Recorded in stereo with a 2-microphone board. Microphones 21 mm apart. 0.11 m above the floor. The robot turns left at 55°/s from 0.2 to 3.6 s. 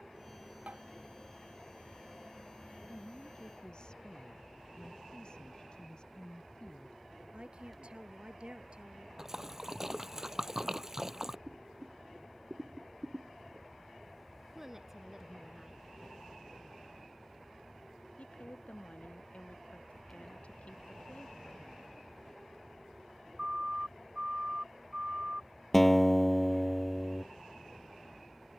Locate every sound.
0.7 s tapping: 80° right; by 0.9 s 85° right
2.9 s a woman speaking: 80° left; by 7.0 s 40° left
7.3 s a woman speaking: 50° right (ahead or behind)
9.2 s a splash: 20° right (ahead or behind)
11.5 s boiling: 60° right (ahead or behind)
14.6 s a woman speaking: 15° right (ahead or behind)
18.2 s a woman speaking: 70° left (ahead or behind)
23.4 s a siren: 30° right (ahead or behind); by 25.5 s 45° right (ahead or behind)
25.7 s a guitar: 10° left (ahead or behind)